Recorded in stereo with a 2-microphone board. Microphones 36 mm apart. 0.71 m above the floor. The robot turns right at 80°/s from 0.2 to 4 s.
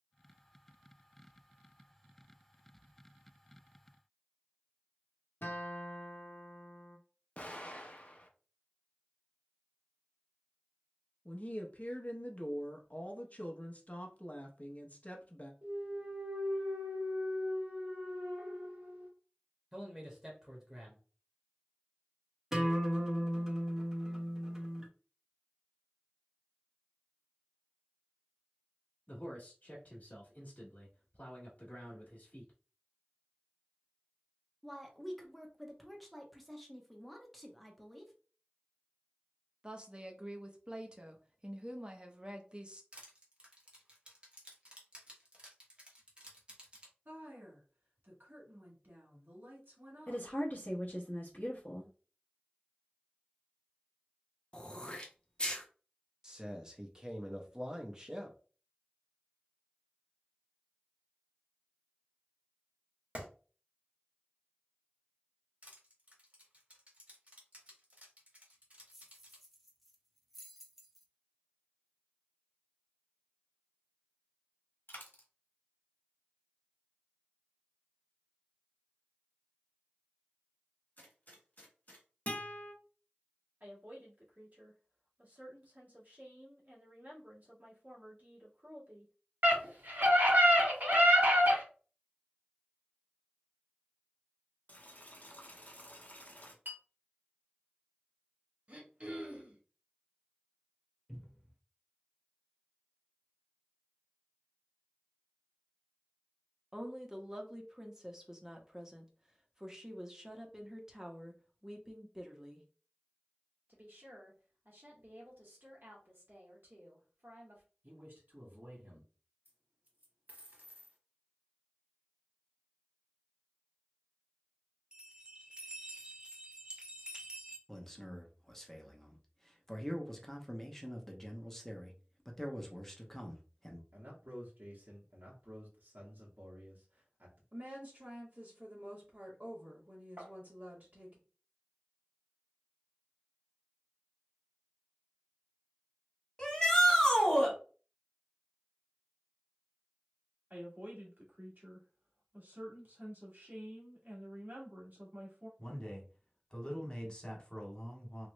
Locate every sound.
5.4 s a guitar: 70° left (ahead or behind), 0.9 m
7.4 s an explosion: 40° left (ahead or behind), 0.6 m
11.2 s a woman speaking: 45° left (ahead or behind), 0.7 m
15.6 s a clunk: 50° right (ahead or behind), 1.7 m
19.7 s a man speaking: 10° right (ahead or behind), 1.0 m
22.5 s a guitar: 15° right (ahead or behind), 0.7 m
29.1 s a man speaking: 45° left (ahead or behind), 1.4 m
34.6 s a woman speaking: centre (ahead or behind), 0.7 m
39.6 s a woman speaking: 25° right (ahead or behind), 0.5 m
42.9 s crushing: 30° right (ahead or behind), 1.1 m
47.0 s a woman speaking: 60° right (ahead or behind), 1.9 m
50.1 s a woman speaking: 45° left (ahead or behind), 0.8 m
54.5 s throat clearing: 25° left (ahead or behind), 0.6 m
56.2 s a man speaking: 15° right (ahead or behind), 0.6 m
63.1 s a clap: 40° right (ahead or behind), 1.3 m
65.6 s crushing: 40° right (ahead or behind), 1.7 m
68.9 s keys jangling: centre (ahead or behind), 0.7 m
74.9 s a dropped coin: 75° left (ahead or behind), 1.1 m
81.0 s a gunshot: 50° left (ahead or behind), 1.6 m
82.3 s a guitar: 40° left (ahead or behind), 0.9 m
83.6 s a woman speaking: 50° right (ahead or behind), 1.5 m
89.4 s a scream: 55° right (ahead or behind), 1.9 m
94.7 s boiling: 45° left (ahead or behind), 0.6 m
96.7 s a clink: 60° right (ahead or behind), 0.9 m
98.7 s throat clearing: 35° right (ahead or behind), 1.8 m
101.1 s a cupboard door: 10° right (ahead or behind), 0.7 m
106.7 s a woman speaking: 15° right (ahead or behind), 0.7 m
113.7 s a woman speaking: 70° right (ahead or behind), 1.1 m
117.8 s a man speaking: 55° right (ahead or behind), 2 m
119.5 s a dropped coin: 55° right (ahead or behind), 1.7 m
124.9 s a bell: 25° right (ahead or behind), 0.6 m
127.7 s a man speaking: 10° left (ahead or behind), 0.7 m
133.9 s a man speaking: 60° right (ahead or behind), 1.0 m
137.5 s a woman speaking: 45° right (ahead or behind), 1.3 m
140.2 s tapping: 55° right (ahead or behind), 1.8 m
146.4 s a shout: 20° left (ahead or behind), 1.5 m
150.5 s a woman speaking: 55° right (ahead or behind), 1.7 m
155.6 s a man speaking: 30° left (ahead or behind), 1.3 m